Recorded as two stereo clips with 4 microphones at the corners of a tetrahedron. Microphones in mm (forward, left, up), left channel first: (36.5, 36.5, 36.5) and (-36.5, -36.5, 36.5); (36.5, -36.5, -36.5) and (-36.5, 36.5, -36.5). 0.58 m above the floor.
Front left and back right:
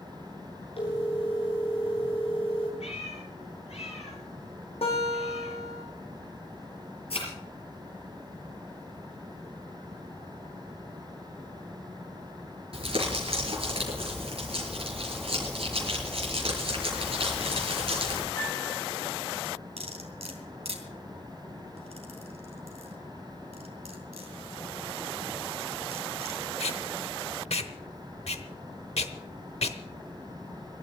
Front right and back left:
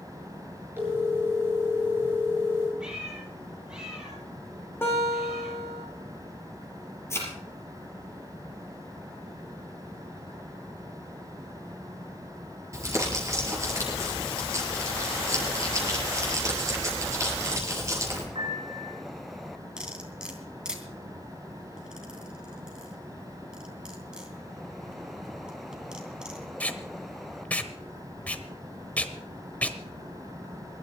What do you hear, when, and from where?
0.8 s a phone ringing: 70° left, 7.5 m
2.8 s a cat meowing: 55° left, 6.5 m
4.8 s a guitar: 25° left, 5.5 m
7.1 s a thud: 20° left, 5 m
12.7 s crumpling: 165° right, 6 m
18.4 s a piano: 105° left, 6.5 m
19.8 s cutlery clinking: 140° right, 3 m
26.6 s tape being pulled: 30° left, 1.0 m